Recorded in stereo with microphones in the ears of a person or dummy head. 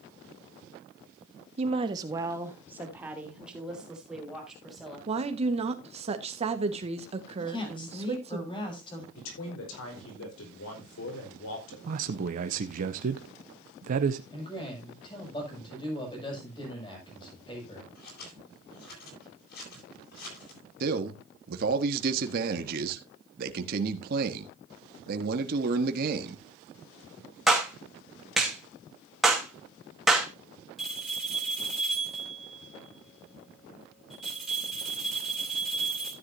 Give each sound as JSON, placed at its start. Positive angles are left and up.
{"t": 1.6, "sound": "a woman speaking", "side_deg": -35, "distance_m": 1.0}
{"t": 5.1, "sound": "a woman speaking", "side_deg": -35, "distance_m": 1.4}
{"t": 7.4, "sound": "a woman speaking", "side_deg": 30, "distance_m": 5.0}
{"t": 9.2, "sound": "a man speaking", "side_deg": 70, "distance_m": 4.5}
{"t": 11.9, "sound": "a man speaking", "side_deg": -45, "distance_m": 0.6}
{"t": 14.3, "sound": "a man speaking", "side_deg": 30, "distance_m": 6.5}
{"t": 17.9, "sound": "scissors", "side_deg": 60, "distance_m": 9.0}
{"t": 20.8, "sound": "a man speaking", "side_deg": -55, "distance_m": 1.5}
{"t": 27.5, "sound": "a clap", "side_deg": 0, "distance_m": 2.0}
{"t": 30.8, "sound": "a bell", "side_deg": -5, "distance_m": 2.5}